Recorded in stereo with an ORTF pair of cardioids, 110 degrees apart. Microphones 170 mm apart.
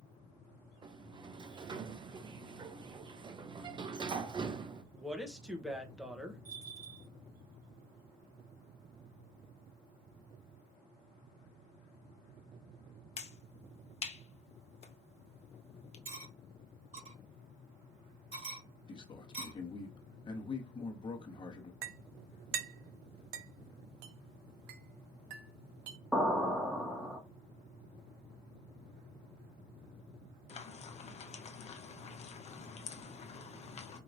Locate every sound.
0.8 s a sliding door: 25° right, 0.6 m
4.9 s a woman speaking: 5° right, 1.0 m
6.5 s a bell: 55° right, 1.7 m
13.2 s a finger snap: 40° left, 1.0 m
16.1 s cutlery clinking: 50° right, 3 m
18.9 s a man speaking: 30° left, 1.3 m
21.8 s a clink: 70° right, 0.7 m
26.1 s an explosion: straight ahead, 1.4 m
30.5 s frying: 40° left, 0.8 m